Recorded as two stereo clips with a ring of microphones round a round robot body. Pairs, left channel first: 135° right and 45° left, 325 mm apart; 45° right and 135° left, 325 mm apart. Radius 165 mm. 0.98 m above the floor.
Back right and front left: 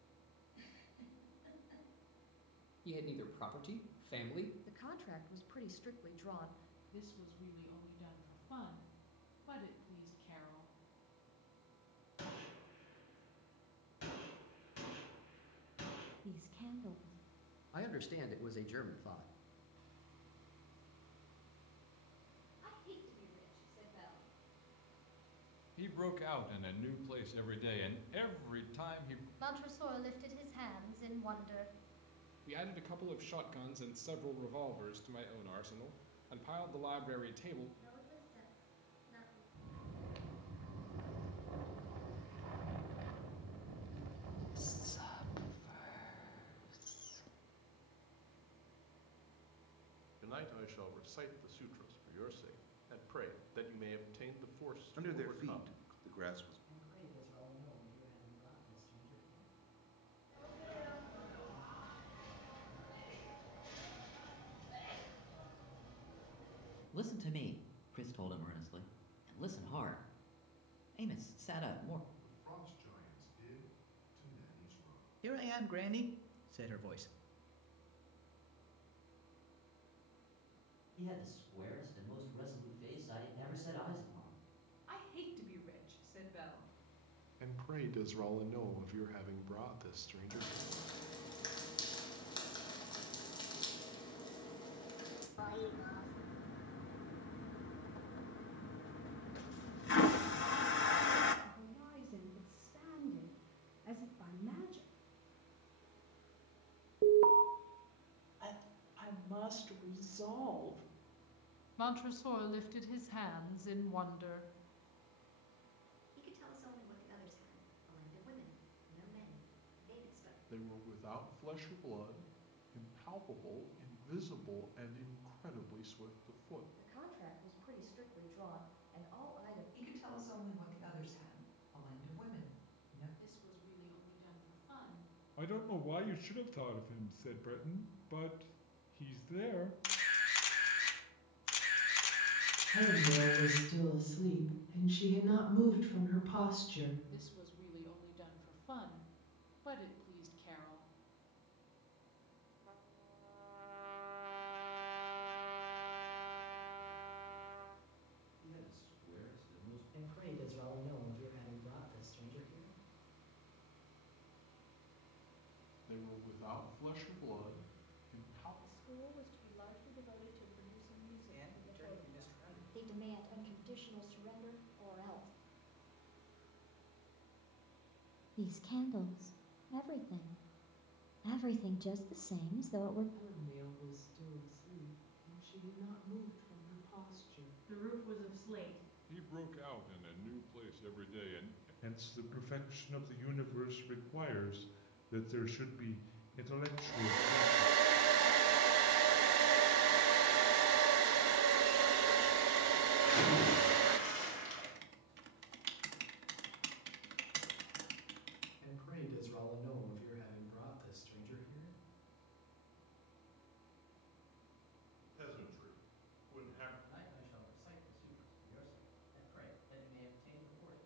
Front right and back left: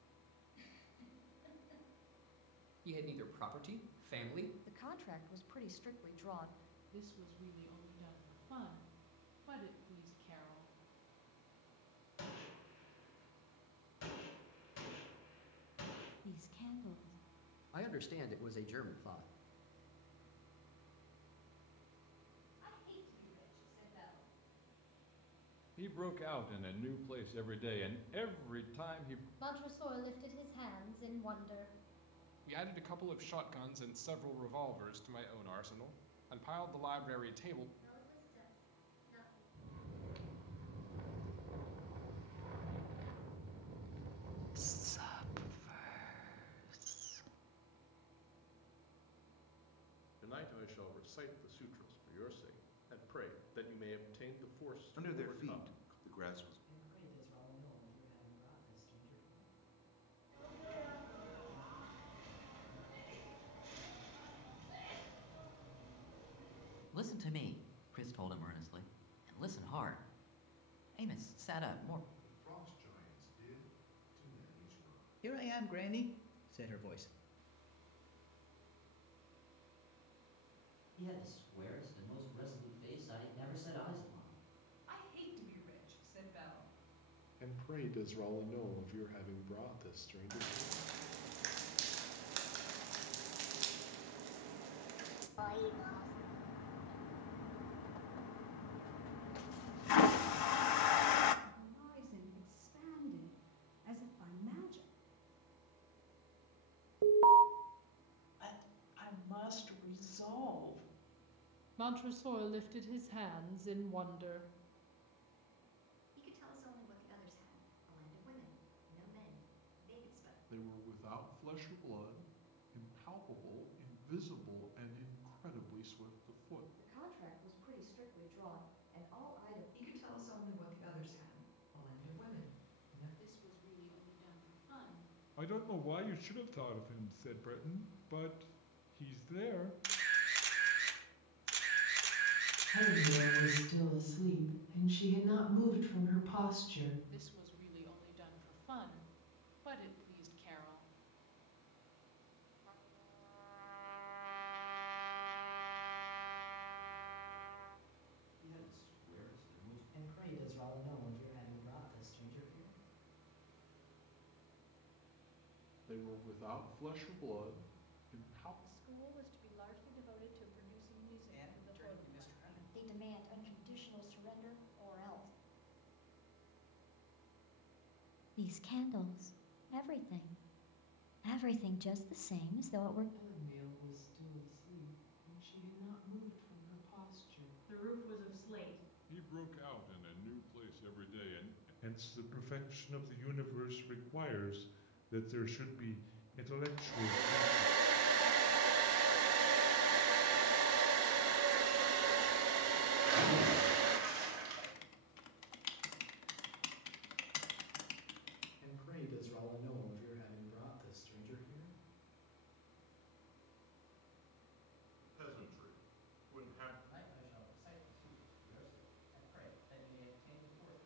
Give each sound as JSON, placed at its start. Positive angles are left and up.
{"t": 0.5, "sound": "a giggle", "azimuth_deg": -85, "distance_m": 3.0}
{"t": 2.9, "sound": "a man speaking", "azimuth_deg": 155, "distance_m": 1.1}
{"t": 4.7, "sound": "a woman speaking", "azimuth_deg": -80, "distance_m": 0.6}
{"t": 6.9, "sound": "a woman speaking", "azimuth_deg": 180, "distance_m": 0.8}
{"t": 12.2, "sound": "a gunshot", "azimuth_deg": -90, "distance_m": 3.5}
{"t": 16.2, "sound": "a woman speaking", "azimuth_deg": -40, "distance_m": 0.8}
{"t": 17.7, "sound": "a man speaking", "azimuth_deg": -85, "distance_m": 0.7}
{"t": 22.6, "sound": "a woman speaking", "azimuth_deg": -60, "distance_m": 3.5}
{"t": 25.8, "sound": "a man speaking", "azimuth_deg": -130, "distance_m": 0.8}
{"t": 29.4, "sound": "a woman speaking", "azimuth_deg": 30, "distance_m": 1.2}
{"t": 32.5, "sound": "a man speaking", "azimuth_deg": 115, "distance_m": 0.8}
{"t": 37.8, "sound": "a woman speaking", "azimuth_deg": -50, "distance_m": 5.5}
{"t": 39.5, "sound": "snoring", "azimuth_deg": 75, "distance_m": 1.3}
{"t": 44.5, "sound": "whispering", "azimuth_deg": 150, "distance_m": 0.5}
{"t": 50.2, "sound": "a man speaking", "azimuth_deg": 10, "distance_m": 1.0}
{"t": 55.0, "sound": "a man speaking", "azimuth_deg": -5, "distance_m": 0.8}
{"t": 56.7, "sound": "a man speaking", "azimuth_deg": -50, "distance_m": 4.5}
{"t": 60.3, "sound": "a sneeze", "azimuth_deg": 150, "distance_m": 3.5}
{"t": 66.9, "sound": "a man speaking", "azimuth_deg": -65, "distance_m": 0.8}
{"t": 72.1, "sound": "a man speaking", "azimuth_deg": -90, "distance_m": 3.0}
{"t": 75.2, "sound": "a man speaking", "azimuth_deg": 10, "distance_m": 0.8}
{"t": 81.0, "sound": "a man speaking", "azimuth_deg": -70, "distance_m": 5.0}
{"t": 84.9, "sound": "a woman speaking", "azimuth_deg": 130, "distance_m": 2.5}
{"t": 87.4, "sound": "a man speaking", "azimuth_deg": 20, "distance_m": 0.9}
{"t": 90.3, "sound": "dripping", "azimuth_deg": 145, "distance_m": 0.7}
{"t": 95.4, "sound": "a toilet flushing", "azimuth_deg": -75, "distance_m": 0.5}
{"t": 101.5, "sound": "a woman speaking", "azimuth_deg": 130, "distance_m": 1.2}
{"t": 107.0, "sound": "an alarm", "azimuth_deg": 110, "distance_m": 0.8}
{"t": 108.4, "sound": "a woman speaking", "azimuth_deg": -40, "distance_m": 1.7}
{"t": 111.8, "sound": "a woman speaking", "azimuth_deg": -155, "distance_m": 0.7}
{"t": 116.2, "sound": "a woman speaking", "azimuth_deg": 95, "distance_m": 2.5}
{"t": 120.5, "sound": "a man speaking", "azimuth_deg": 135, "distance_m": 1.3}
{"t": 126.8, "sound": "a woman speaking", "azimuth_deg": 100, "distance_m": 1.7}
{"t": 129.7, "sound": "a woman speaking", "azimuth_deg": -105, "distance_m": 2.5}
{"t": 133.2, "sound": "a woman speaking", "azimuth_deg": -95, "distance_m": 2.5}
{"t": 135.4, "sound": "a man speaking", "azimuth_deg": -85, "distance_m": 0.6}
{"t": 139.8, "sound": "a camera shutter", "azimuth_deg": -165, "distance_m": 0.7}
{"t": 142.7, "sound": "a woman speaking", "azimuth_deg": -85, "distance_m": 4.5}
{"t": 147.1, "sound": "a woman speaking", "azimuth_deg": 145, "distance_m": 1.2}
{"t": 152.7, "sound": "a trumpet", "azimuth_deg": 115, "distance_m": 0.8}
{"t": 158.4, "sound": "a man speaking", "azimuth_deg": -75, "distance_m": 4.5}
{"t": 159.9, "sound": "a man speaking", "azimuth_deg": -60, "distance_m": 4.0}
{"t": 165.9, "sound": "a man speaking", "azimuth_deg": -140, "distance_m": 1.6}
{"t": 168.6, "sound": "a woman speaking", "azimuth_deg": 150, "distance_m": 1.4}
{"t": 171.3, "sound": "a man speaking", "azimuth_deg": -40, "distance_m": 1.8}
{"t": 172.7, "sound": "a woman speaking", "azimuth_deg": -30, "distance_m": 1.4}
{"t": 178.4, "sound": "a woman speaking", "azimuth_deg": -55, "distance_m": 0.6}
{"t": 183.2, "sound": "a woman speaking", "azimuth_deg": -55, "distance_m": 2.5}
{"t": 187.7, "sound": "a woman speaking", "azimuth_deg": -50, "distance_m": 5.5}
{"t": 189.1, "sound": "a man speaking", "azimuth_deg": -45, "distance_m": 0.8}
{"t": 191.8, "sound": "a man speaking", "azimuth_deg": -90, "distance_m": 1.0}
{"t": 196.7, "sound": "a hair dryer", "azimuth_deg": 90, "distance_m": 0.6}
{"t": 203.0, "sound": "a splash", "azimuth_deg": 160, "distance_m": 2.5}
{"t": 204.6, "sound": "writing", "azimuth_deg": -10, "distance_m": 0.6}
{"t": 208.6, "sound": "a man speaking", "azimuth_deg": -95, "distance_m": 2.5}
{"t": 215.0, "sound": "a man speaking", "azimuth_deg": 110, "distance_m": 3.0}
{"t": 216.8, "sound": "a man speaking", "azimuth_deg": -65, "distance_m": 4.5}